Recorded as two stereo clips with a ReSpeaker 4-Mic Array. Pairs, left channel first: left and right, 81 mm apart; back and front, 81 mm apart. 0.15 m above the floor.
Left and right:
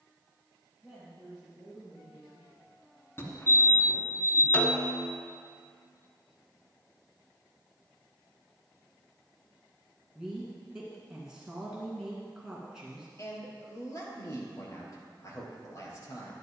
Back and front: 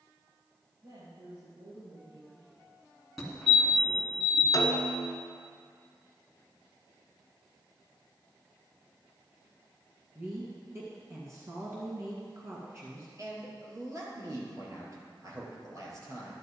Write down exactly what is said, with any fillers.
Three thick and solidly made crop juice. And let me point out, I hope for the last time,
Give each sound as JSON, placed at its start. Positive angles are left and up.
{"t": 0.8, "sound": "a woman speaking", "azimuth_deg": 0, "distance_m": 5.0}
{"t": 3.2, "sound": "a fire alarm", "azimuth_deg": 90, "distance_m": 2.5}
{"t": 4.5, "sound": "a snare drum", "azimuth_deg": 155, "distance_m": 1.4}
{"t": 10.2, "sound": "a woman speaking", "azimuth_deg": -15, "distance_m": 2.0}
{"t": 13.2, "sound": "a man speaking", "azimuth_deg": 40, "distance_m": 3.5}